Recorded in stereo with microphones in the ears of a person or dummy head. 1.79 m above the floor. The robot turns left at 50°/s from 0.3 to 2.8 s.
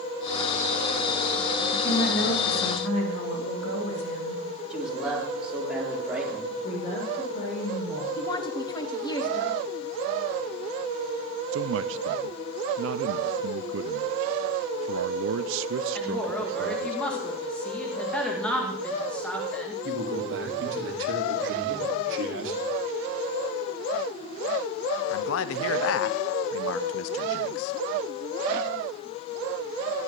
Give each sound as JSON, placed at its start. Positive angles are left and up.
{"t": 1.7, "sound": "a woman speaking", "azimuth_deg": 140, "distance_m": 4.0}
{"t": 4.7, "sound": "a man speaking", "side_deg": -15, "distance_m": 4.5}
{"t": 6.6, "sound": "a woman speaking", "side_deg": 50, "distance_m": 7.0}
{"t": 8.2, "sound": "a woman speaking", "side_deg": 30, "distance_m": 1.1}
{"t": 11.5, "sound": "a man speaking", "side_deg": -85, "distance_m": 0.6}
{"t": 15.9, "sound": "a woman speaking", "side_deg": 15, "distance_m": 2.5}
{"t": 19.8, "sound": "a man speaking", "side_deg": -60, "distance_m": 1.8}
{"t": 25.1, "sound": "a man speaking", "side_deg": 75, "distance_m": 0.7}